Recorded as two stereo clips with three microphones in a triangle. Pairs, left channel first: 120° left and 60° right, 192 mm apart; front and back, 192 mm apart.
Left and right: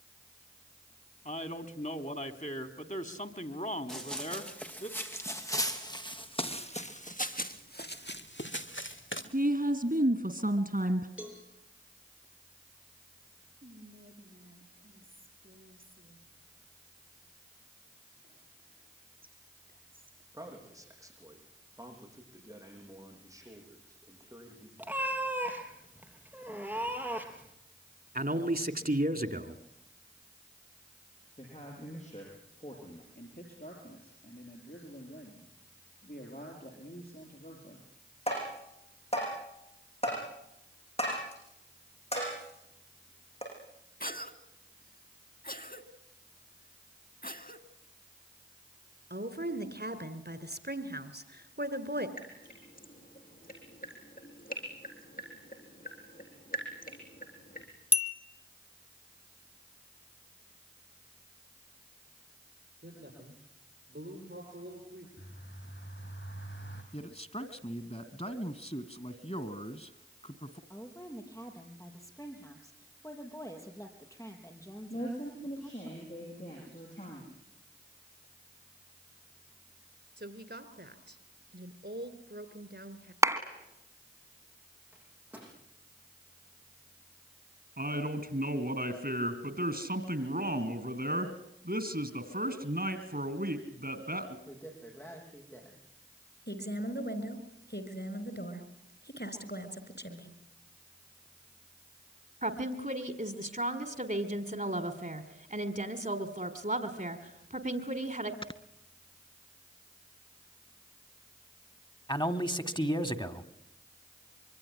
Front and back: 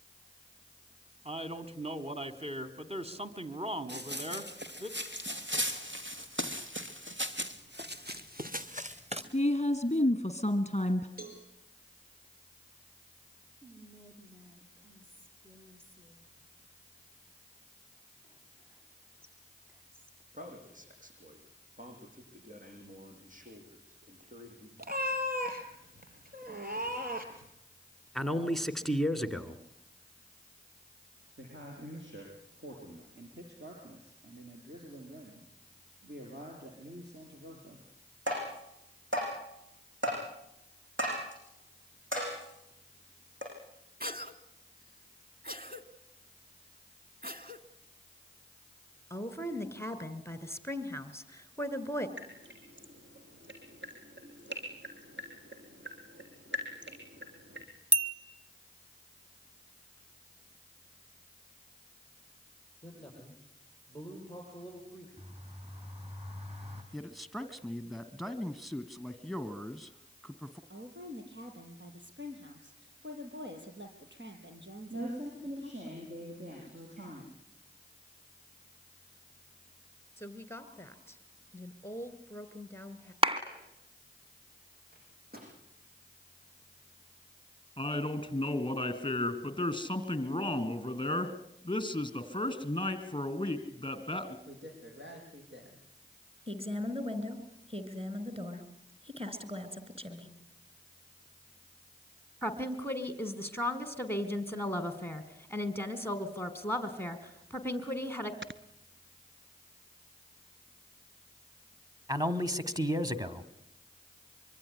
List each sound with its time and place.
1.2 s a man speaking: 140° left, 1.6 m
3.9 s running footsteps: 150° right, 5 m; by 9.2 s 120° left, 3 m
9.3 s a woman speaking: 40° right, 1.6 m
11.2 s a cowbell: 145° right, 5.5 m
13.6 s whispering: 100° right, 8 m
20.3 s a man speaking: 135° right, 8 m
24.8 s a cat meowing: 140° right, 3.5 m
28.1 s a man speaking: 90° right, 2.0 m
31.4 s a man speaking: 175° left, 6 m
33.1 s a man speaking: 155° left, 4.5 m
38.3 s tapping: 175° left, 10 m
44.0 s a cough: 150° left, 2 m
49.1 s a woman speaking: 75° right, 2.5 m
52.2 s dripping: 160° left, 4 m
57.9 s a bell: straight behind, 1.3 m
62.8 s a man speaking: 85° right, 6.5 m
65.2 s a bird: 125° left, 5 m
66.9 s a man speaking: 90° left, 1.6 m
70.7 s a woman speaking: 165° right, 5 m
74.9 s a woman speaking: 170° left, 8.5 m
80.2 s a woman speaking: 75° right, 2.5 m
83.2 s a clap: 130° right, 1.6 m
84.9 s a microwave: 140° right, 9.5 m
87.8 s a man speaking: 55° right, 2.5 m
94.5 s a man speaking: 160° right, 8 m
96.5 s a woman speaking: 125° left, 3.5 m
102.4 s a woman speaking: 75° right, 1.7 m
108.4 s snoring: 175° right, 0.9 m
112.1 s a man speaking: 140° left, 1.4 m